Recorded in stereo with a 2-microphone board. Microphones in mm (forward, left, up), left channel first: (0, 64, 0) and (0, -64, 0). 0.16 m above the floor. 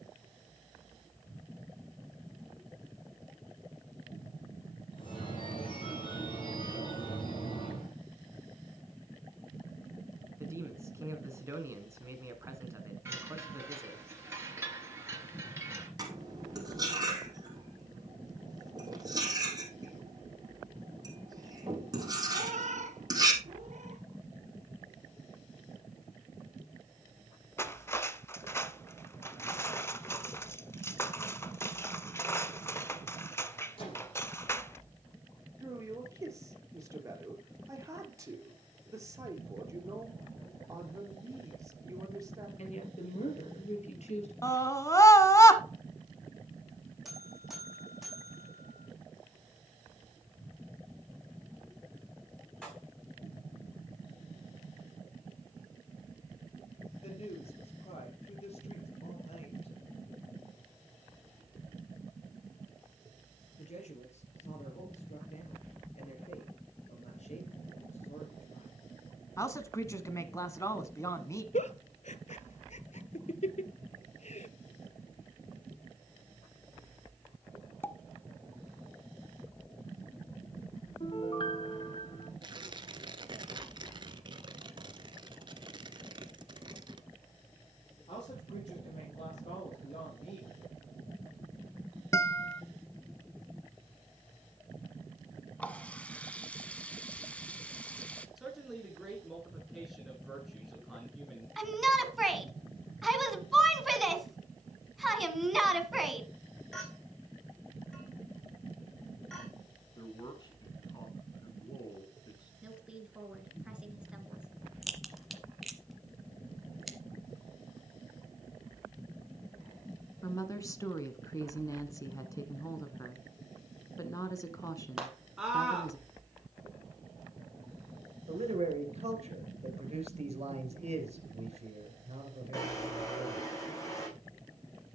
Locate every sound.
5.0 s a phone ringing: 40° left (ahead or behind), 5 m
10.4 s a man speaking: 25° right (ahead or behind), 2 m
13.1 s a chime: 20° right (ahead or behind), 2.5 m
16.0 s cutlery clinking: 30° right (ahead or behind), 3 m
22.3 s a cat meowing: 75° right (ahead or behind), 1.1 m
27.6 s cutlery clinking: 20° left (ahead or behind), 0.7 m
33.8 s a microwave: 45° left (ahead or behind), 6.5 m
35.6 s a man speaking: 25° right (ahead or behind), 3 m
42.6 s a woman speaking: 65° left (ahead or behind), 3.5 m
44.4 s a scream: 25° left (ahead or behind), 1.1 m
47.0 s a buzzer: centre (ahead or behind), 4 m
52.6 s a pop: 5° left (ahead or behind), 6.5 m
57.0 s a woman speaking: 55° left (ahead or behind), 4 m
63.6 s a man speaking: 65° left (ahead or behind), 3.5 m
69.4 s a man speaking: 25° left (ahead or behind), 1.1 m
71.5 s a giggle: 70° left (ahead or behind), 0.7 m
77.8 s a pop: 20° left (ahead or behind), 0.7 m
81.0 s a piano: 45° left (ahead or behind), 1.4 m
82.4 s tearing paper: 40° right (ahead or behind), 0.8 m
88.1 s a man speaking: 50° left (ahead or behind), 4.5 m
92.1 s a guitar: 25° left (ahead or behind), 0.6 m
95.6 s a running tap: 10° left (ahead or behind), 0.9 m
98.4 s a man speaking: centre (ahead or behind), 6.5 m
101.6 s a shout: centre (ahead or behind), 1.7 m
106.7 s a clink: 5° left (ahead or behind), 7.5 m
110.0 s a man speaking: 35° left (ahead or behind), 1.8 m
112.6 s a woman speaking: 10° right (ahead or behind), 2.5 m
114.8 s a crack: centre (ahead or behind), 1.7 m
120.2 s a woman speaking: 25° left (ahead or behind), 1.3 m
125.0 s a scream: 5° right (ahead or behind), 1.6 m
128.3 s a man speaking: 60° right (ahead or behind), 3 m
132.5 s a drawer: 25° left (ahead or behind), 3 m